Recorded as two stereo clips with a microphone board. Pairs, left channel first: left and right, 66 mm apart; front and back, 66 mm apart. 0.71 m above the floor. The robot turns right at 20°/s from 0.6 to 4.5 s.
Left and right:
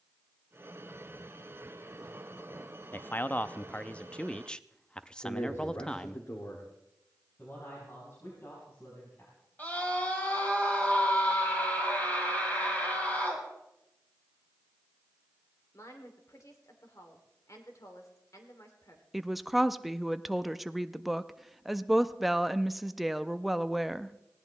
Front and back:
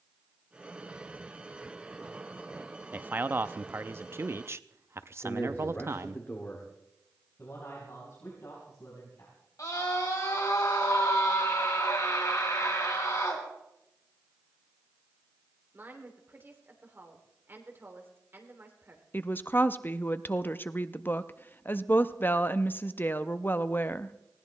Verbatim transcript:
They filed off in parties of two each after some The wolf interval of rushed to the time. door. The one-eyed Hans whipped off his leather cap. Mine was the prettiest of the whole, and the tallest, and the most perfect. It was Crosbie who had told her to read the book, as both Belle and Missus Dale were well aware.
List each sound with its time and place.
2.9 s a man speaking: 130° left, 0.5 m; by 6.2 s 160° left, 0.5 m
5.2 s a man speaking: 55° left, 2 m
7.4 s a man speaking: 35° left, 4.5 m
9.6 s a scream: 25° left, 4 m
15.7 s a woman speaking: 125° left, 2.5 m
19.1 s a woman speaking: 5° right, 0.6 m